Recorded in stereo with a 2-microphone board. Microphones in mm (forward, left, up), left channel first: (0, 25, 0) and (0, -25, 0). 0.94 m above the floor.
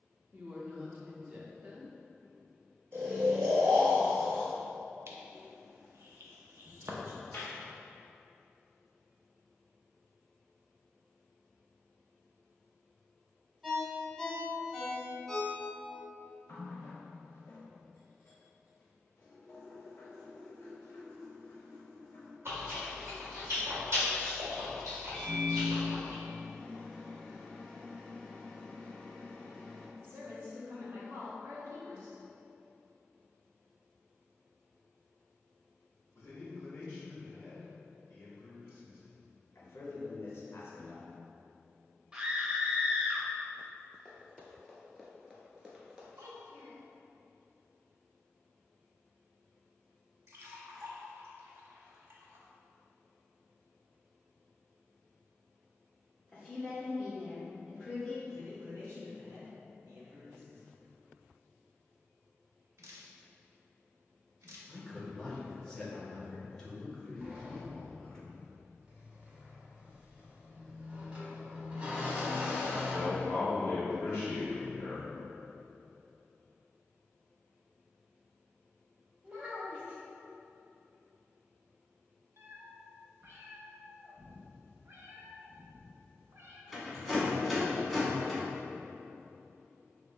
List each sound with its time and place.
0.3 s a woman speaking: 30° right (ahead or behind), 0.8 m
2.9 s snoring: 50° right (ahead or behind), 0.9 m
5.1 s crushing: 60° right (ahead or behind), 0.5 m
7.3 s a clap: 40° left (ahead or behind), 1.0 m
13.6 s a ringtone: centre (ahead or behind), 1.2 m
16.5 s a running tap: 60° left (ahead or behind), 0.7 m
22.4 s chewing: 60° right (ahead or behind), 1.5 m
25.1 s a microwave: 20° left (ahead or behind), 0.6 m
30.0 s a woman speaking: 55° right (ahead or behind), 1.4 m
36.1 s a man speaking: 50° left (ahead or behind), 1.5 m
39.5 s a man speaking: 55° left (ahead or behind), 0.8 m
42.1 s a scream: 20° right (ahead or behind), 0.5 m
44.0 s running footsteps: 15° left (ahead or behind), 1.2 m; by 46.1 s 15° right (ahead or behind), 0.9 m
46.2 s a child speaking: 80° right, 0.9 m
50.3 s a splash: 50° right (ahead or behind), 0.6 m
56.3 s a woman speaking: 15° left (ahead or behind), 1.1 m
58.3 s a man speaking: 60° right (ahead or behind), 1.8 m
62.8 s dripping: 80° right, 0.6 m
64.7 s a man speaking: 10° left (ahead or behind), 0.8 m
67.2 s a sliding door: 25° right (ahead or behind), 1.0 m
72.9 s a man speaking: 55° left (ahead or behind), 1.9 m
79.2 s a child speaking: 30° right (ahead or behind), 1.8 m
82.4 s a cat meowing: 55° right (ahead or behind), 0.7 m
86.7 s a rattle: centre (ahead or behind), 1.3 m